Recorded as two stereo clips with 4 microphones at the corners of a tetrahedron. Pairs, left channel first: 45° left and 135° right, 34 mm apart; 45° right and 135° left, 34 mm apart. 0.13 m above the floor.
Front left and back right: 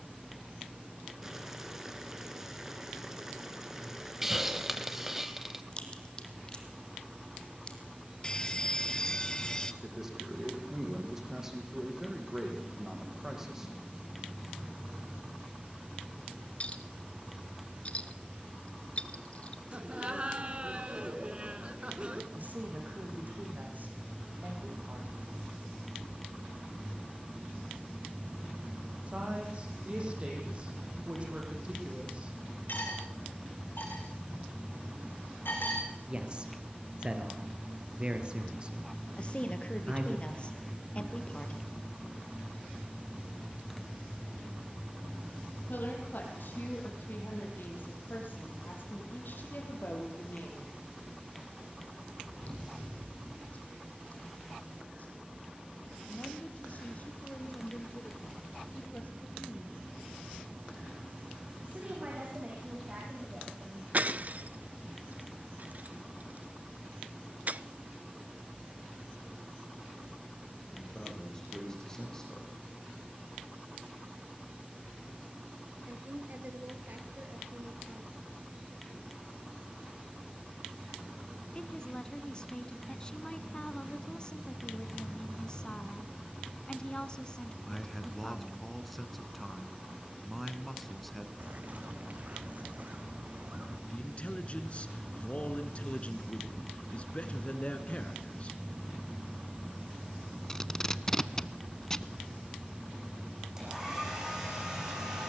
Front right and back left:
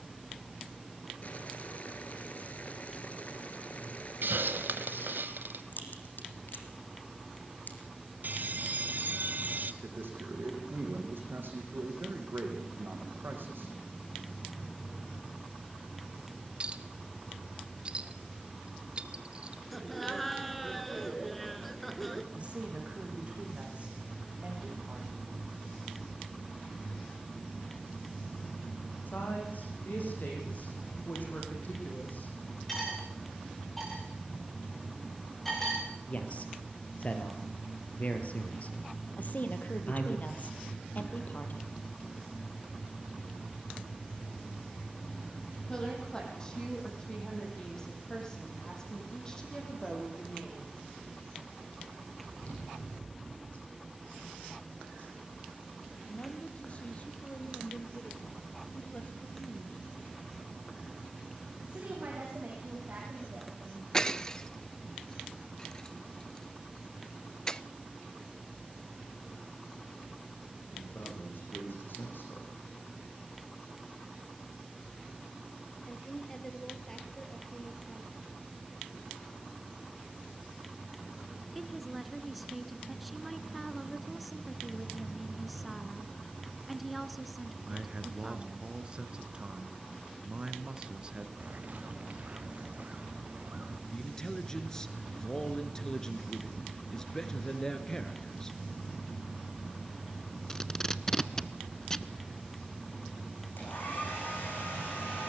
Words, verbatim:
At this period, England was passing through a very grave economic crisis. The scene occurred between us and your party. Besides the estates, which were contiguous. Yes, said I, very seriously. A scene occurred between us, and we parted. Pillar collect two or three hundred names of persons, asking each to give a bow with a name. Wonder to see superintendent Whittaker. He left the room. City of my destination is back in the building. Inevitable factor of human conduct. In his letter he stated that she might have a little sympathy with him in his sorrow, and he also sent I had lost all sense of time. My muscles had... The intelligence of all intelligent women is better than their characters.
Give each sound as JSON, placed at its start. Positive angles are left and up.
{"t": 1.2, "sound": "boiling", "azimuth_deg": -65, "distance_m": 1.6}
{"t": 4.2, "sound": "a hiss", "azimuth_deg": 145, "distance_m": 1.2}
{"t": 5.7, "sound": "a crack", "azimuth_deg": -20, "distance_m": 2.5}
{"t": 8.2, "sound": "a bell", "azimuth_deg": 110, "distance_m": 1.1}
{"t": 9.8, "sound": "a man speaking", "azimuth_deg": 145, "distance_m": 5.5}
{"t": 16.6, "sound": "a clink", "azimuth_deg": 85, "distance_m": 1.2}
{"t": 19.7, "sound": "laughter", "azimuth_deg": -130, "distance_m": 1.5}
{"t": 22.3, "sound": "a woman speaking", "azimuth_deg": -170, "distance_m": 6.5}
{"t": 29.1, "sound": "a woman speaking", "azimuth_deg": -80, "distance_m": 7.0}
{"t": 32.7, "sound": "cutlery clinking", "azimuth_deg": 40, "distance_m": 6.0}
{"t": 36.1, "sound": "a man speaking", "azimuth_deg": -80, "distance_m": 3.0}
{"t": 39.2, "sound": "a woman speaking", "azimuth_deg": -10, "distance_m": 2.5}
{"t": 45.7, "sound": "a woman speaking", "azimuth_deg": 25, "distance_m": 5.5}
{"t": 52.2, "sound": "chewing", "azimuth_deg": 0, "distance_m": 6.5}
{"t": 56.1, "sound": "a woman speaking", "azimuth_deg": 5, "distance_m": 3.0}
{"t": 61.6, "sound": "a woman speaking", "azimuth_deg": 180, "distance_m": 7.0}
{"t": 63.9, "sound": "breaking glass", "azimuth_deg": -110, "distance_m": 0.7}
{"t": 70.7, "sound": "a man speaking", "azimuth_deg": -30, "distance_m": 6.5}
{"t": 75.9, "sound": "a woman speaking", "azimuth_deg": -115, "distance_m": 2.5}
{"t": 81.5, "sound": "a woman speaking", "azimuth_deg": 50, "distance_m": 1.2}
{"t": 87.7, "sound": "a man speaking", "azimuth_deg": 125, "distance_m": 1.3}
{"t": 91.4, "sound": "a bird", "azimuth_deg": 180, "distance_m": 1.7}
{"t": 93.9, "sound": "a man speaking", "azimuth_deg": 20, "distance_m": 1.9}
{"t": 100.5, "sound": "tape being pulled", "azimuth_deg": 0, "distance_m": 0.6}
{"t": 103.6, "sound": "a hair dryer", "azimuth_deg": -65, "distance_m": 9.5}